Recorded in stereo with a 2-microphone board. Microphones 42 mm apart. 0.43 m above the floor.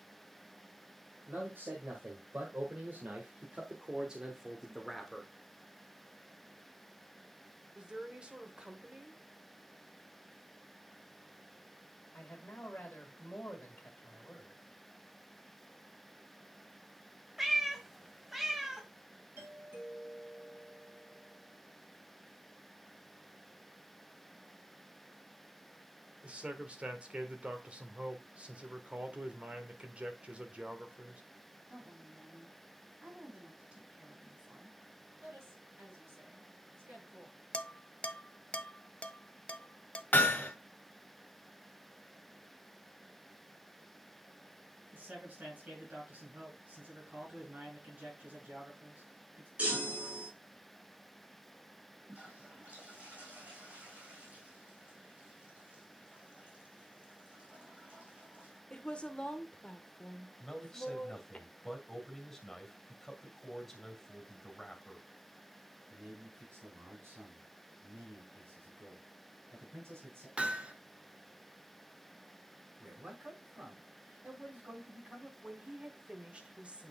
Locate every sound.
1.3 s a man speaking: 65° right (ahead or behind), 2 m; by 5.3 s 10° left (ahead or behind), 1.2 m
7.8 s a woman speaking: 25° right (ahead or behind), 1.3 m
12.1 s a man speaking: 50° left (ahead or behind), 1.9 m
17.4 s a cat meowing: 5° right (ahead or behind), 0.8 m
19.4 s a doorbell: 60° right (ahead or behind), 4.5 m
26.2 s a man speaking: 30° right (ahead or behind), 1.2 m
31.7 s a woman speaking: 35° right (ahead or behind), 2.5 m
35.2 s a woman speaking: 65° right (ahead or behind), 5 m
37.5 s dishes clattering: 30° left (ahead or behind), 0.5 m
40.1 s hammering: 45° left (ahead or behind), 1.7 m
44.9 s a man speaking: 45° right (ahead or behind), 5 m
49.6 s a chime: 35° right (ahead or behind), 4 m
52.1 s a toilet flushing: 40° right (ahead or behind), 4 m
58.7 s a woman speaking: 25° left (ahead or behind), 1.0 m
60.4 s a man speaking: 5° left (ahead or behind), 2.5 m
65.9 s a man speaking: 75° right (ahead or behind), 3.5 m
70.4 s hammering: 25° right (ahead or behind), 1.0 m
72.8 s a man speaking: 40° right (ahead or behind), 3.5 m
75.4 s a woman speaking: 30° right (ahead or behind), 1.3 m